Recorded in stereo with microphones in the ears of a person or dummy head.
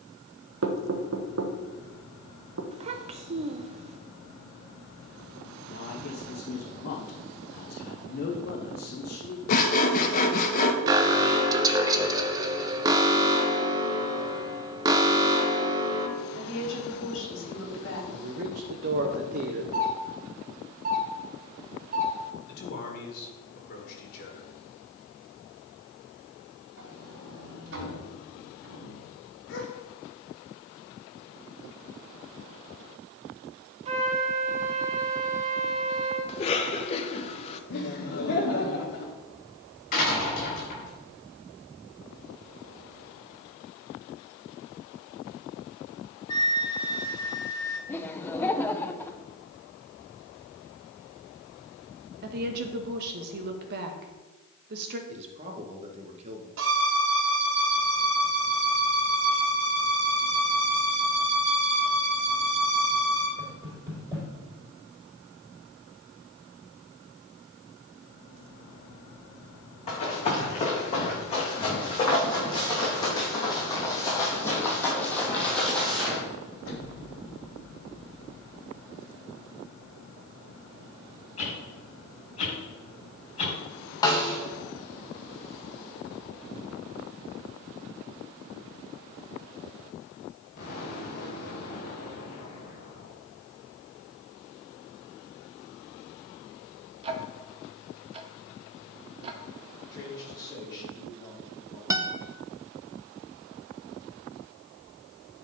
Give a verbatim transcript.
Puppy. Well, I guess this new Lamont has had no mother since she... Detected. At the edge of the bushes, he looked back and reached the door of the theater. The two armies approached each other. At the edge of the bushes, he looked back. The stri- It is probable that they were killed. Strange to say, she did not belong.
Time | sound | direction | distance
0.6 | knocking | 70° right (ahead or behind) | 1.2 m
2.7 | a child speaking | 35° right (ahead or behind) | 0.6 m
5.7 | a man speaking | 50° left (ahead or behind) | 0.9 m
9.5 | sawing | 45° left (ahead or behind) | 0.9 m
10.9 | an alarm | 20° right (ahead or behind) | 0.7 m
16.4 | a woman speaking | 75° left (ahead or behind) | 3.5 m
18.1 | a man speaking | 50° right (ahead or behind) | 0.9 m
19.7 | a doorbell | 45° right (ahead or behind) | 1.3 m
22.5 | a man speaking | 55° left (ahead or behind) | 2 m
26.8 | a sliding door | 70° right (ahead or behind) | 3.5 m
29.5 | a gasp | 65° left (ahead or behind) | 4.5 m
33.9 | a flute | 40° right (ahead or behind) | 1.2 m
36.3 | a cough | 30° left (ahead or behind) | 1.3 m
37.7 | laughter | 70° left (ahead or behind) | 1.3 m
39.9 | a door slam | 50° left (ahead or behind) | 4.5 m
46.3 | a flute | 15° left (ahead or behind) | 2.5 m
47.9 | laughter | 10° left (ahead or behind) | 0.5 m
52.2 | a woman speaking | 55° right (ahead or behind) | 1.2 m
55.1 | a man speaking | 35° right (ahead or behind) | 1.6 m
56.6 | a violin | 70° right (ahead or behind) | 1.2 m
63.4 | knocking | 10° right (ahead or behind) | 3 m
69.9 | running footsteps | 35° left (ahead or behind) | 4.5 m
76.7 | an explosion | 70° left (ahead or behind) | 3 m
81.4 | a whoosh | 40° left (ahead or behind) | 4.5 m
84.0 | a snare drum | 20° left (ahead or behind) | 1.7 m
90.6 | an explosion | 50° left (ahead or behind) | 4.5 m
97.0 | ticking | 30° right (ahead or behind) | 0.7 m
99.9 | a man speaking | 20° left (ahead or behind) | 3 m
101.9 | a guitar | 10° right (ahead or behind) | 0.6 m